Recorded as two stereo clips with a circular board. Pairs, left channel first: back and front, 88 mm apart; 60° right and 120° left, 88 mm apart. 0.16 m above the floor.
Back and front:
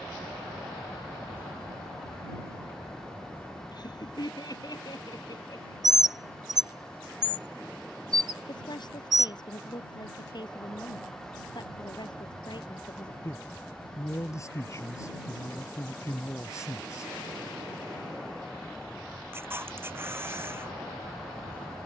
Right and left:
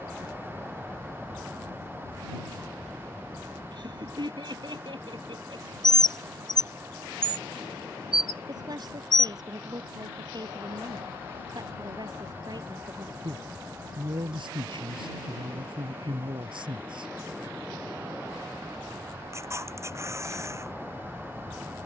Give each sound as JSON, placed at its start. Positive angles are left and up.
{"t": 3.7, "sound": "laughter", "azimuth_deg": 145}
{"t": 5.8, "sound": "a bird", "azimuth_deg": -35}
{"t": 8.5, "sound": "a woman speaking", "azimuth_deg": 150}
{"t": 13.2, "sound": "a man speaking", "azimuth_deg": 125}
{"t": 19.3, "sound": "a camera shutter", "azimuth_deg": 65}